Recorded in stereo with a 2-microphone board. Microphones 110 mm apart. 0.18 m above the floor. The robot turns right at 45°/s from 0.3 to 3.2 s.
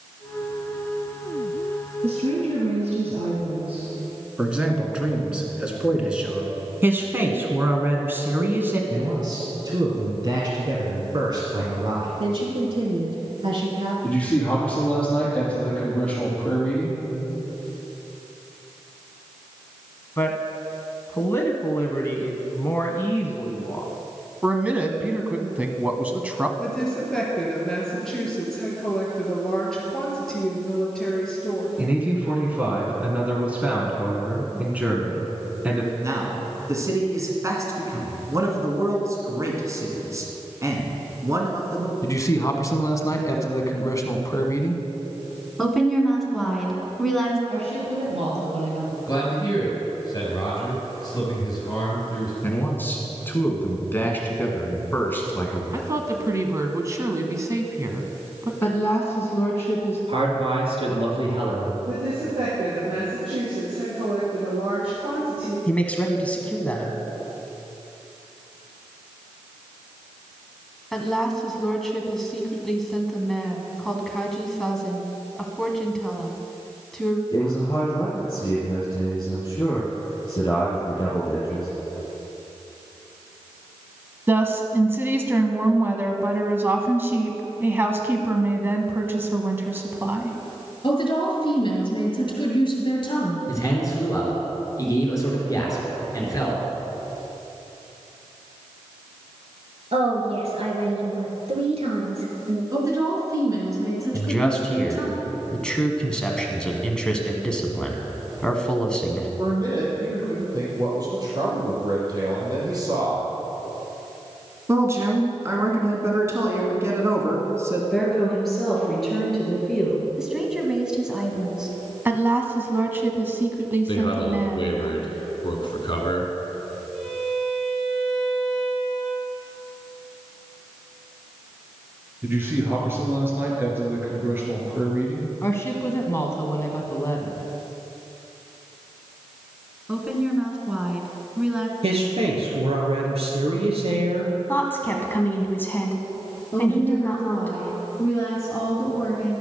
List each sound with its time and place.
2.0 s a woman speaking: 115° right, 3.5 m; by 3.9 s 65° right, 3.5 m
4.4 s a man speaking: 10° right (ahead or behind), 2 m
6.8 s a man speaking: 20° right (ahead or behind), 1.6 m
8.9 s a man speaking: 45° right (ahead or behind), 1.8 m
12.2 s a woman speaking: 55° right (ahead or behind), 2 m
14.0 s a man speaking: 10° left (ahead or behind), 4.5 m
20.2 s a man speaking: 25° left (ahead or behind), 1.0 m
24.4 s a man speaking: 15° right (ahead or behind), 1.0 m
26.6 s a woman speaking: 5° left (ahead or behind), 3.5 m
31.8 s a man speaking: 10° right (ahead or behind), 1.5 m
36.0 s a man speaking: 30° right (ahead or behind), 2 m
42.0 s a man speaking: 30° left (ahead or behind), 1.1 m
45.6 s a woman speaking: centre (ahead or behind), 2 m
47.5 s a woman speaking: 65° right (ahead or behind), 4 m
49.1 s a man speaking: 30° left (ahead or behind), 4 m
52.4 s a man speaking: 20° left (ahead or behind), 1.9 m
55.7 s a woman speaking: 30° right (ahead or behind), 1.1 m
58.6 s a woman speaking: 20° left (ahead or behind), 1.7 m
60.1 s a man speaking: 55° right (ahead or behind), 3 m
61.9 s a woman speaking: 55° right (ahead or behind), 4.5 m
65.7 s a man speaking: 10° left (ahead or behind), 1.2 m
70.9 s a woman speaking: 5° left (ahead or behind), 1.4 m
77.3 s a man speaking: 40° left (ahead or behind), 3.5 m
84.3 s a woman speaking: 20° right (ahead or behind), 1.1 m
90.8 s a woman speaking: 45° left (ahead or behind), 2.5 m
93.5 s a man speaking: 30° left (ahead or behind), 3 m
99.9 s a woman speaking: 65° right (ahead or behind), 2.5 m
102.7 s a woman speaking: 30° right (ahead or behind), 2.5 m
104.1 s a man speaking: 10° left (ahead or behind), 1.4 m
109.4 s a man speaking: 35° right (ahead or behind), 4.5 m
114.7 s a woman speaking: 25° right (ahead or behind), 2 m
117.9 s a woman speaking: centre (ahead or behind), 3.5 m
120.2 s a woman speaking: 5° right (ahead or behind), 1.5 m
122.0 s a woman speaking: 20° right (ahead or behind), 1.1 m
123.9 s a man speaking: 45° left (ahead or behind), 1.7 m
126.9 s a violin: 75° right (ahead or behind), 3.5 m
132.2 s a man speaking: 20° right (ahead or behind), 3 m
135.4 s a woman speaking: 25° left (ahead or behind), 1.4 m
139.9 s a woman speaking: 10° right (ahead or behind), 1.6 m
141.8 s a man speaking: 65° right (ahead or behind), 2.5 m
144.5 s a woman speaking: 20° left (ahead or behind), 1.3 m
146.5 s a woman speaking: 30° left (ahead or behind), 2.5 m